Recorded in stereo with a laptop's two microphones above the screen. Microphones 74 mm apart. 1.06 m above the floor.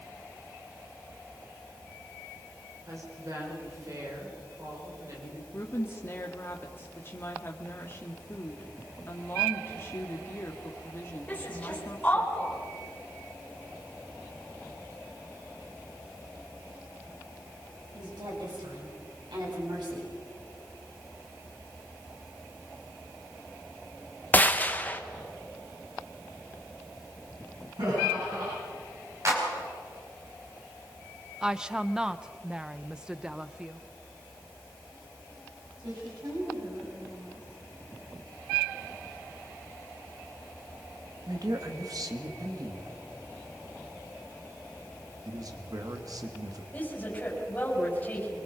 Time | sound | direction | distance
2.9 | a woman speaking | 50° right (ahead or behind) | 5 m
5.5 | a woman speaking | 35° left (ahead or behind) | 1.9 m
11.3 | a woman speaking | 15° left (ahead or behind) | 5 m
17.9 | a woman speaking | 85° right | 8 m
24.3 | a gunshot | 20° left (ahead or behind) | 0.9 m
27.8 | laughter | 80° right | 7.5 m
29.2 | a clap | 45° right (ahead or behind) | 5 m
31.4 | a woman speaking | 10° right (ahead or behind) | 0.8 m
35.8 | a woman speaking | 85° right | 6 m
41.3 | a man speaking | 60° right (ahead or behind) | 1.6 m
45.2 | a man speaking | 60° right (ahead or behind) | 1.3 m
46.7 | a woman speaking | 20° left (ahead or behind) | 6 m